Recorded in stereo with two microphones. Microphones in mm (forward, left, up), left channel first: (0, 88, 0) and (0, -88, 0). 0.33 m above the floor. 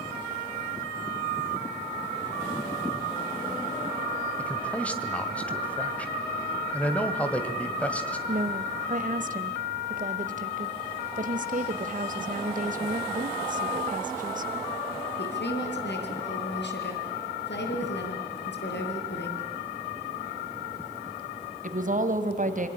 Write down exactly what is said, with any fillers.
I can price the mountains to a fraction, and I know how they can be best. No, I asked him, replied the detective, but he stated that houses nowadays were not built with secret passages. Beat three whites of eggs with Illinois sugar, flavor with lemon, and spread over the pudding. It was all over by daybreak.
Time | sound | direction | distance
4.4 | a man speaking | 5° left (ahead or behind) | 2.0 m
8.3 | a woman speaking | 45° right (ahead or behind) | 1.2 m
15.2 | a woman speaking | 75° left (ahead or behind) | 6 m
21.6 | a woman speaking | 45° right (ahead or behind) | 2.5 m